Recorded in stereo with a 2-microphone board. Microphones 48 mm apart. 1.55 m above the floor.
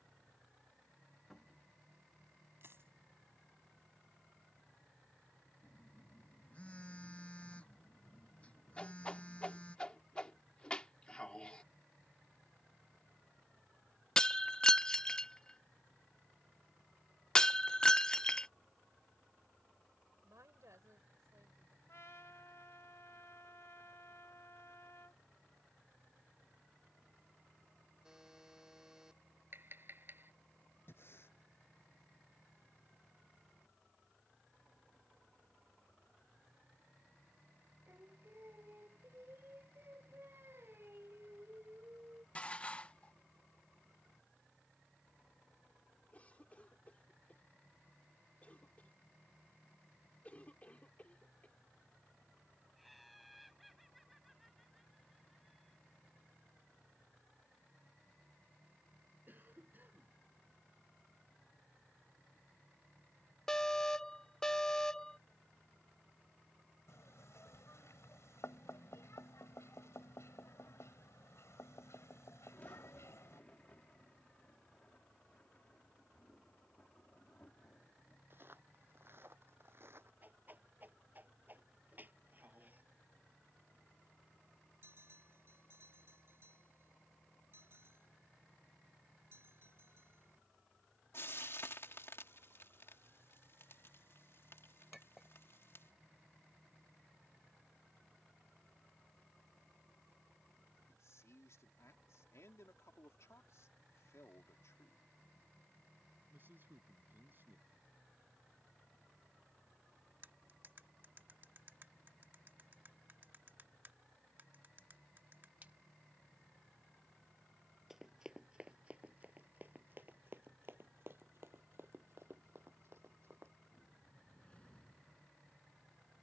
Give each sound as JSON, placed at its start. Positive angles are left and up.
{"t": 1.3, "sound": "a cupboard door", "side_deg": 5}
{"t": 2.6, "sound": "a dropped coin", "side_deg": -50}
{"t": 5.6, "sound": "a phone buzzing", "side_deg": 25}
{"t": 8.8, "sound": "a whoosh", "side_deg": 20}
{"t": 14.2, "sound": "breaking glass", "side_deg": 15}
{"t": 20.2, "sound": "a woman speaking", "side_deg": -80}
{"t": 21.9, "sound": "a trumpet", "side_deg": 65}
{"t": 28.0, "sound": "a buzzer", "side_deg": -10}
{"t": 29.5, "sound": "tapping", "side_deg": -45}
{"t": 30.9, "sound": "breathing", "side_deg": 50}
{"t": 37.9, "sound": "singing", "side_deg": -50}
{"t": 42.4, "sound": "dishes clattering", "side_deg": 25}
{"t": 46.1, "sound": "a cough", "side_deg": 30}
{"t": 52.8, "sound": "laughter", "side_deg": 0}
{"t": 59.3, "sound": "a cough", "side_deg": -40}
{"t": 63.5, "sound": "an alarm", "side_deg": 15}
{"t": 66.9, "sound": "knocking", "side_deg": 70}
{"t": 72.5, "sound": "a crack", "side_deg": 30}
{"t": 78.3, "sound": "footsteps", "side_deg": -50}
{"t": 80.2, "sound": "a whoosh", "side_deg": -40}
{"t": 84.8, "sound": "a bell", "side_deg": -55}
{"t": 91.1, "sound": "frying", "side_deg": 55}
{"t": 94.9, "sound": "a clink", "side_deg": -5}
{"t": 100.9, "sound": "a man speaking", "side_deg": 70}
{"t": 106.3, "sound": "a man speaking", "side_deg": -45}
{"t": 110.2, "sound": "cutlery clinking", "side_deg": -45}
{"t": 115.6, "sound": "a splash", "side_deg": -35}
{"t": 117.9, "sound": "running footsteps", "side_deg": -10}
{"t": 123.7, "sound": "a whoosh", "side_deg": 25}